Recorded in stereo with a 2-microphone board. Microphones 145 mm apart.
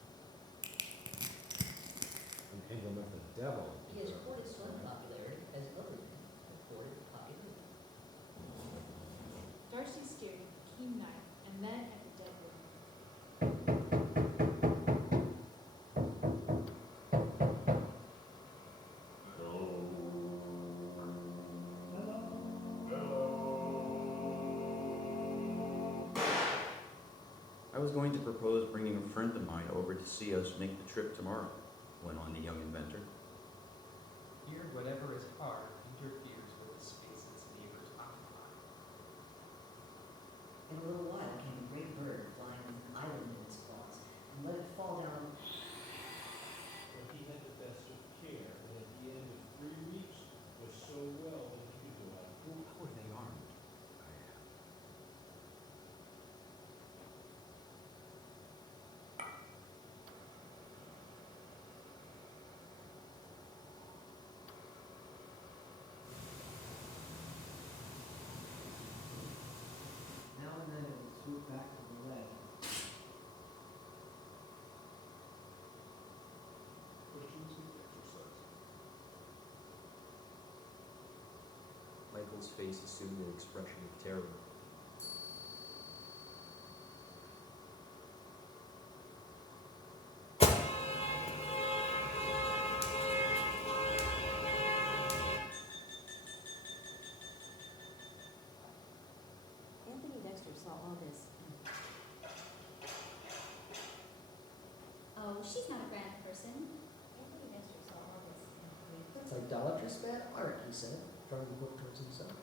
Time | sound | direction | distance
0.6 | crushing | 30° right (ahead or behind) | 0.7 m
2.5 | a man speaking | 25° right (ahead or behind) | 0.9 m
3.9 | a man speaking | 45° right (ahead or behind) | 1.6 m
8.4 | a bird | 25° left (ahead or behind) | 3 m
9.7 | a woman speaking | 35° right (ahead or behind) | 1.4 m
13.4 | hammering | 75° right (ahead or behind) | 0.6 m
19.2 | singing | 60° left (ahead or behind) | 1.9 m
26.1 | an explosion | centre (ahead or behind) | 4 m
27.7 | a man speaking | 15° left (ahead or behind) | 0.9 m
34.5 | a man speaking | 40° left (ahead or behind) | 1.8 m
40.7 | a man speaking | 50° right (ahead or behind) | 2.5 m
45.3 | a blender | 20° left (ahead or behind) | 3.5 m
46.9 | a man speaking | 25° left (ahead or behind) | 1.8 m
52.7 | a man speaking | 5° left (ahead or behind) | 1.0 m
59.2 | a clink | 75° right (ahead or behind) | 1.1 m
66.0 | ticking | 20° left (ahead or behind) | 4 m
70.3 | a man speaking | 20° left (ahead or behind) | 4.5 m
72.6 | tearing paper | 30° left (ahead or behind) | 2.5 m
77.1 | a man speaking | 45° left (ahead or behind) | 4 m
82.1 | a man speaking | 25° left (ahead or behind) | 1.0 m
85.0 | a chime | 5° right (ahead or behind) | 4 m
90.4 | an alarm | 45° left (ahead or behind) | 0.9 m
95.5 | tapping | 15° left (ahead or behind) | 3 m
99.9 | a woman speaking | 20° left (ahead or behind) | 0.8 m
101.7 | a dropped coin | 50° left (ahead or behind) | 5.5 m
105.2 | a woman speaking | 40° left (ahead or behind) | 1.5 m
107.2 | a woman speaking | 60° left (ahead or behind) | 2.5 m
109.1 | a man speaking | 35° left (ahead or behind) | 1.9 m